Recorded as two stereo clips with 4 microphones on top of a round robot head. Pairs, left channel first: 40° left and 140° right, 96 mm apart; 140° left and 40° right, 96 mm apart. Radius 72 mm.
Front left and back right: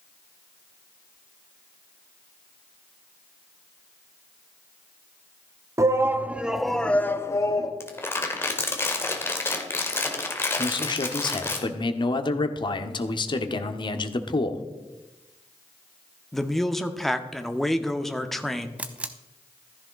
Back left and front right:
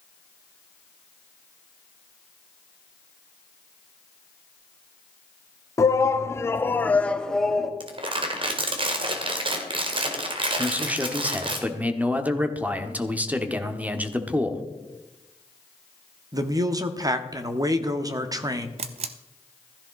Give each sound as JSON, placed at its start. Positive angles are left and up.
{"t": 5.8, "sound": "a shout", "azimuth_deg": 180, "distance_m": 1.3}
{"t": 7.8, "sound": "crumpling", "azimuth_deg": -20, "distance_m": 2.0}
{"t": 10.6, "sound": "a man speaking", "azimuth_deg": 30, "distance_m": 1.3}
{"t": 16.3, "sound": "a man speaking", "azimuth_deg": -45, "distance_m": 1.2}
{"t": 18.8, "sound": "a camera shutter", "azimuth_deg": -65, "distance_m": 0.6}